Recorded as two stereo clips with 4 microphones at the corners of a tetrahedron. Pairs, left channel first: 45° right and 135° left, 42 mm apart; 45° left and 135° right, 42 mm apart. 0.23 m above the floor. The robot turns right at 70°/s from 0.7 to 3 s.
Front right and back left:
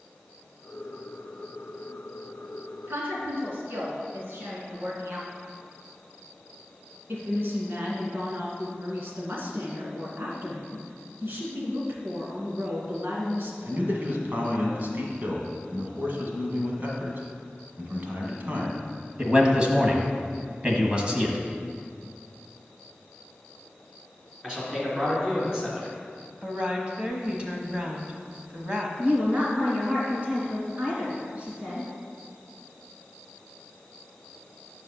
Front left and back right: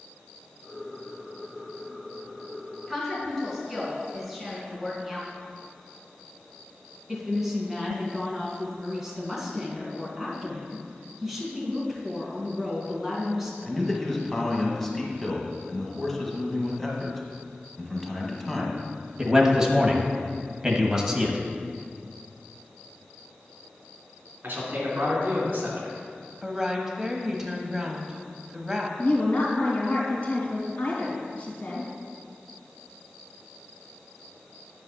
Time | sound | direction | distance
2.9 | a woman speaking | 130° left | 3 m
7.1 | a woman speaking | 145° left | 2.0 m
13.6 | a man speaking | 125° left | 1.6 m
19.2 | a man speaking | 165° left | 1.3 m
24.4 | a man speaking | 155° right | 3 m
26.4 | a woman speaking | 160° left | 1.3 m
29.0 | a woman speaking | 80° left | 2.5 m